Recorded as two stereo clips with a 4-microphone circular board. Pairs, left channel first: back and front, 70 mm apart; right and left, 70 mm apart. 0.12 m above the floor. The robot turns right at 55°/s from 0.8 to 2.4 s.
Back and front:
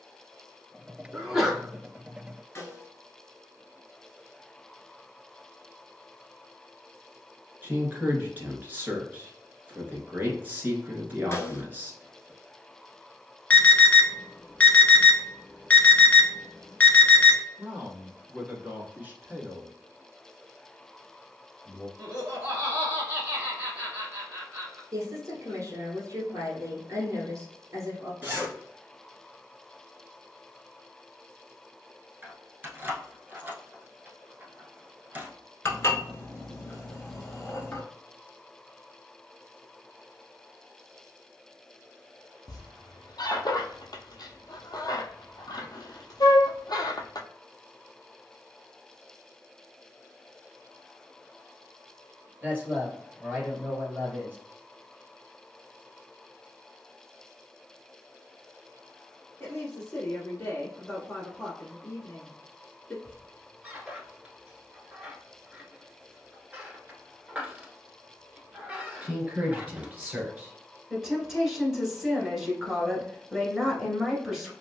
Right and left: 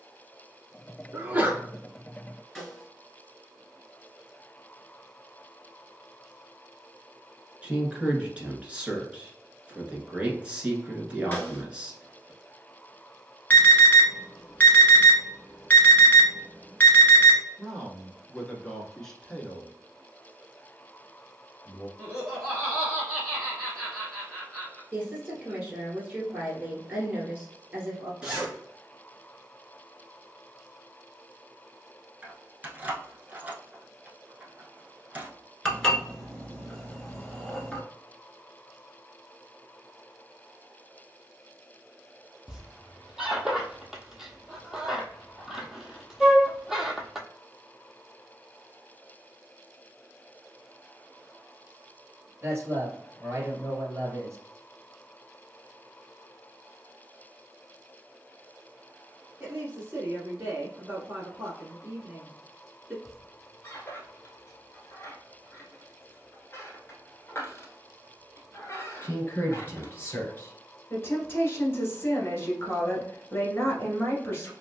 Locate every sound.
1.1 s a sneeze: 60° left, 1.2 m; by 1.7 s 90° left, 1.2 m
2.5 s a snare drum: 175° right, 1.5 m
7.6 s a man speaking: 30° left, 1.2 m
11.3 s a snare drum: 150° right, 1.0 m
13.5 s an alarm: 135° right, 1.7 m
17.6 s a man speaking: 20° right, 1.2 m
22.0 s laughter: 10° right, 1.3 m
24.9 s a woman speaking: 20° left, 1.8 m
28.2 s a zipper: 30° left, 1.5 m
32.2 s keys jangling: 40° left, 0.9 m
35.6 s dishes clattering: 165° right, 0.9 m
42.5 s a squeak: 175° left, 0.7 m
46.2 s a flute: 170° left, 1.0 m
52.4 s a man speaking: 55° left, 1.9 m
59.4 s a woman speaking: 130° left, 1.3 m
63.0 s a squeak: 60° right, 1.2 m
69.0 s a man speaking: 55° right, 1.6 m
70.9 s a woman speaking: 75° right, 1.4 m